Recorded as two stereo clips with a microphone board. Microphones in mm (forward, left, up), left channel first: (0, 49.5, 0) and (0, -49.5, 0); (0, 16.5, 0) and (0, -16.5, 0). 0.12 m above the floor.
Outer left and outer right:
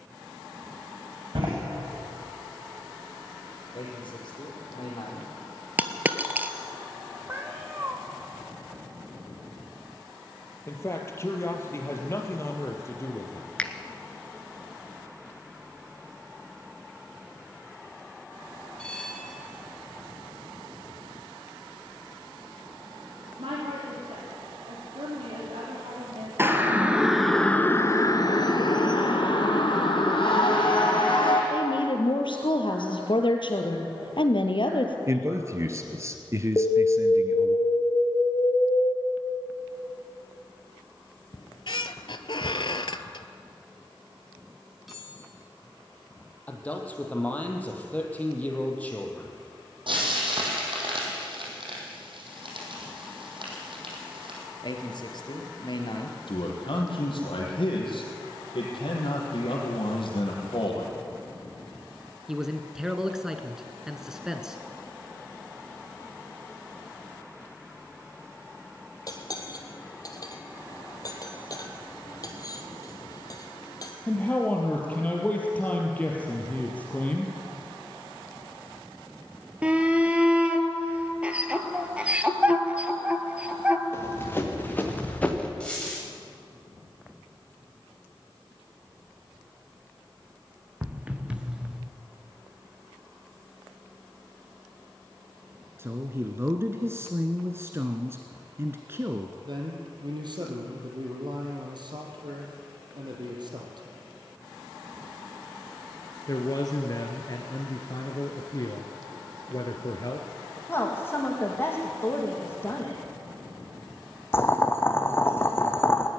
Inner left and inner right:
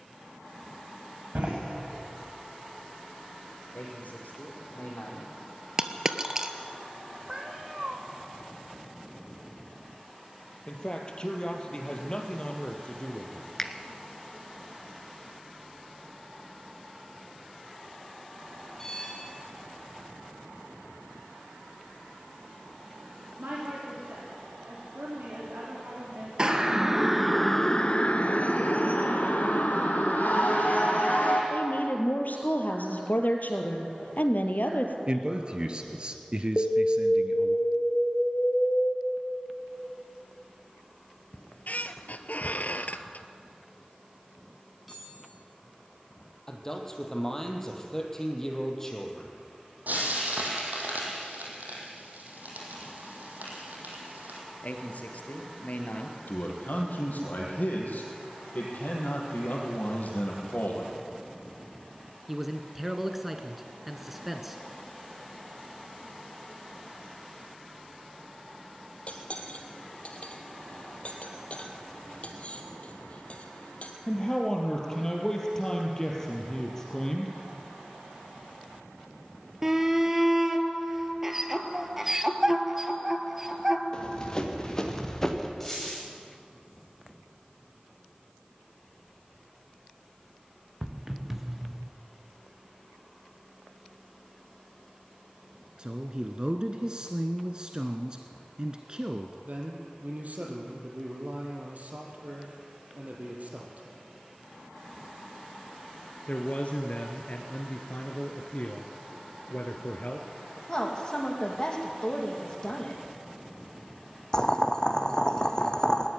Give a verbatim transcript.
eighteen sixty, ninety-nine. In fact, curiosity has nothing on earth to do with it. My heart is set as firmly as avocado head. They needed more schoolhouses for their children, and many other. In both uses, it is a sending a Adults with the minds of thirteen-year-old children. eighteen sixty, May ninth. To a conscience like his, it cannot be otherwise than a fallen. He was in terrible excitement and suspense. And how on earth can I waste time guessing, he exclaimed. So he loaded his sling with stones and killed. Then we knew suddenly that we were lying on soft earth and that he had stopped. There was in them an undefinable appeal, whether for help. Well, some of the best authority has done it.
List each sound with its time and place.
1.4 s a door slam: 60° right (ahead or behind), 8 m
3.7 s a man speaking: 65° left (ahead or behind), 5.5 m
5.8 s a dropped coin: 20° right (ahead or behind), 1.1 m
7.3 s a cat meowing: 25° right (ahead or behind), 2 m
10.7 s a man speaking: 30° left (ahead or behind), 3 m
13.6 s a finger snap: 15° left (ahead or behind), 1.3 m
18.8 s a bell: 10° left (ahead or behind), 4.5 m
23.4 s a woman speaking: 85° right, 8.5 m
26.4 s a siren: 25° right (ahead or behind), 2 m; by 31.4 s 60° left (ahead or behind), 5.5 m
31.5 s a woman speaking: 65° left (ahead or behind), 2.5 m
35.1 s a man speaking: 30° right (ahead or behind), 2 m
36.6 s an alarm: 40° left (ahead or behind), 2.5 m
41.3 s a squeak: 60° left (ahead or behind), 1.0 m
44.9 s a chime: centre (ahead or behind), 5 m
46.5 s a man speaking: 15° left (ahead or behind), 3.5 m
49.9 s frying: 65° right (ahead or behind), 5 m
54.6 s a man speaking: 55° left (ahead or behind), 3 m
56.3 s a man speaking: 65° left (ahead or behind), 5 m
62.3 s a man speaking: 5° right (ahead or behind), 1.3 m
69.1 s cutlery clinking: 40° left (ahead or behind), 2.5 m
74.1 s a man speaking: 15° left (ahead or behind), 2.5 m
79.6 s a shout: 15° right (ahead or behind), 2 m
83.9 s running footsteps: 25° left (ahead or behind), 4 m; by 85.5 s 10° left (ahead or behind), 3 m
85.6 s a dropped coin: 10° left (ahead or behind), 8.5 m
90.8 s footsteps: 20° right (ahead or behind), 1.8 m; by 91.8 s 10° right (ahead or behind), 3 m
95.8 s a woman speaking: 30° right (ahead or behind), 1.3 m
99.5 s a man speaking: 55° right (ahead or behind), 4 m
106.3 s a man speaking: 45° left (ahead or behind), 1.7 m
110.7 s a woman speaking: 25° left (ahead or behind), 4 m
114.3 s boiling: 25° left (ahead or behind), 1.9 m